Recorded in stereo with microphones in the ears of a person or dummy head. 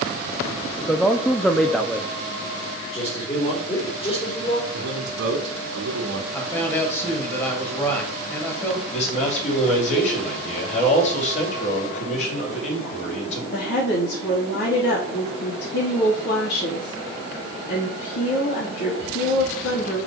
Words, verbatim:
Because all tools are made that way. Just a few more, just a few more women's vote, a little more. I found out soon that I was right, and I felt this masculinization idea had also centered on a commission of inquiry into the heavens were lighted up with continual flashes, and peal after peal of thunder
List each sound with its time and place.
0.8 s a man speaking: centre (ahead or behind), 0.6 m
2.9 s a man speaking: 30° left (ahead or behind), 3.5 m
4.7 s a man speaking: 90° right, 1.9 m
6.3 s a man speaking: 15° left (ahead or behind), 2.5 m
8.9 s a man speaking: 45° left (ahead or behind), 4 m
13.5 s a woman speaking: 70° left (ahead or behind), 4 m